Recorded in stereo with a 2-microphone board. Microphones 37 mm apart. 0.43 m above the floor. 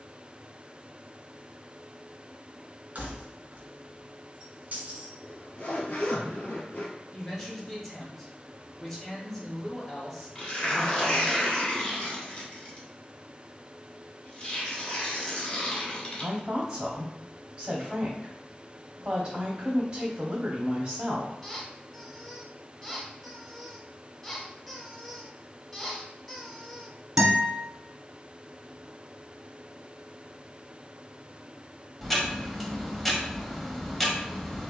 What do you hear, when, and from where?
3.0 s keys jangling: 45° right (ahead or behind), 1.4 m
5.2 s a zipper: 45° left (ahead or behind), 1.4 m
7.1 s a man speaking: 15° left (ahead or behind), 1.6 m
10.3 s tearing paper: 25° left (ahead or behind), 1.4 m
16.2 s a woman speaking: 25° right (ahead or behind), 2 m
21.4 s a squeak: 5° left (ahead or behind), 0.9 m
27.2 s a guitar: 10° right (ahead or behind), 1.9 m
32.0 s ticking: 5° left (ahead or behind), 0.7 m